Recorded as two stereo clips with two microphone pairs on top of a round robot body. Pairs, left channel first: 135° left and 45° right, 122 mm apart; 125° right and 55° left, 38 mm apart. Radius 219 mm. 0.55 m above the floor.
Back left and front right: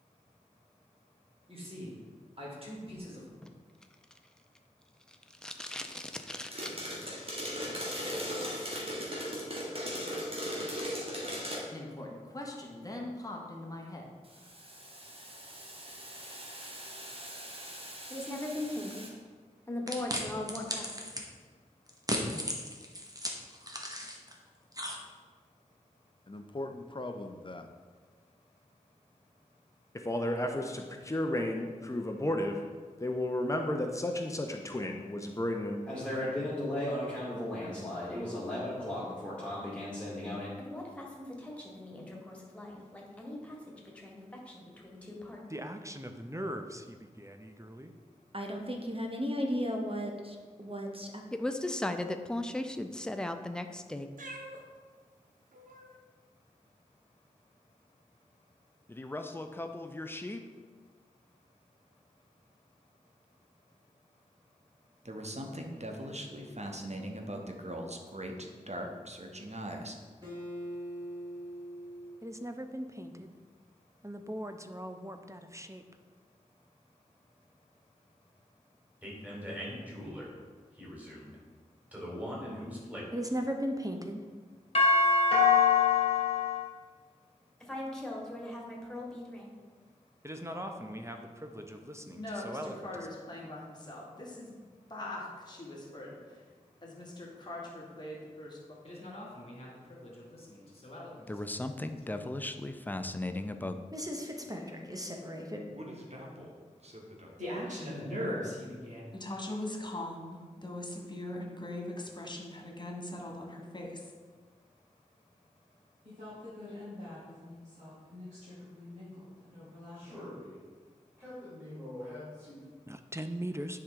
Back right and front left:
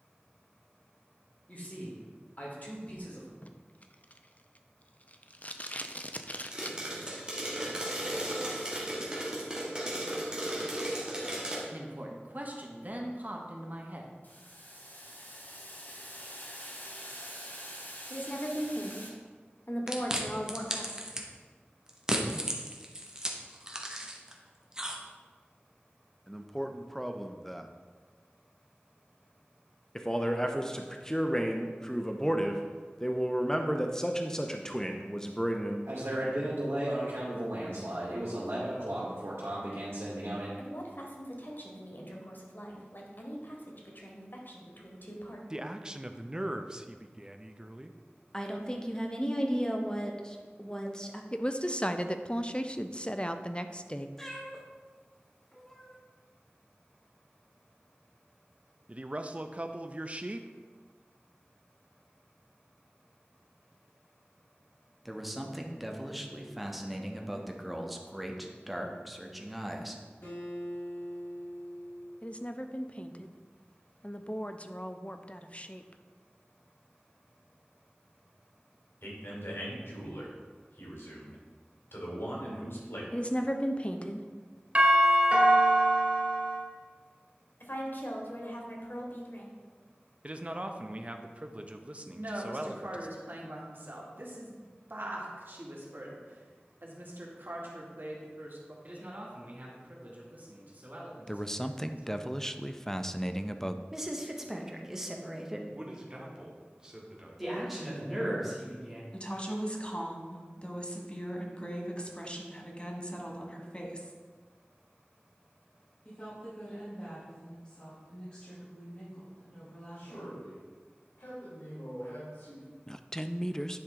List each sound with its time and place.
1.5 s a man speaking: 85° right, 3 m
3.4 s tape being pulled: 145° right, 0.8 m
6.5 s a pop: 15° right, 2.0 m
11.7 s a man speaking: 85° left, 1.5 m
14.2 s boiling: 90° right, 1.3 m
18.1 s a woman speaking: 155° right, 1.6 m
19.9 s chewing: 15° right, 1.4 m
26.3 s a man speaking: 155° left, 0.9 m
29.9 s a man speaking: straight behind, 0.9 m
35.9 s a man speaking: 50° left, 2.5 m
40.6 s a woman speaking: 150° right, 2 m
45.5 s a man speaking: 10° right, 0.8 m
48.3 s a woman speaking: 70° right, 1.3 m
51.3 s a woman speaking: 150° right, 0.8 m
54.2 s a cat meowing: 45° right, 0.7 m
58.9 s a man speaking: 90° left, 0.6 m
65.0 s a man speaking: 40° right, 1.1 m
70.2 s a guitar: 105° right, 3.5 m
72.2 s a woman speaking: 105° right, 0.8 m
79.0 s a man speaking: 125° right, 3 m
83.1 s a woman speaking: 100° right, 0.9 m
84.8 s a doorbell: 105° left, 2 m
87.6 s a woman speaking: 145° right, 2 m
90.2 s a man speaking: 10° left, 0.9 m
92.1 s a woman speaking: 80° left, 2.0 m
98.8 s a man speaking: 95° left, 3 m
101.3 s a man speaking: 175° right, 0.7 m
103.9 s a woman speaking: 25° right, 1.2 m
105.7 s a man speaking: 15° right, 1.6 m
107.4 s a man speaking: 35° right, 3 m
109.1 s a woman speaking: straight behind, 1.7 m
116.0 s a woman speaking: 75° right, 3.5 m
119.9 s a man speaking: 115° right, 4 m
122.9 s a woman speaking: 95° right, 0.6 m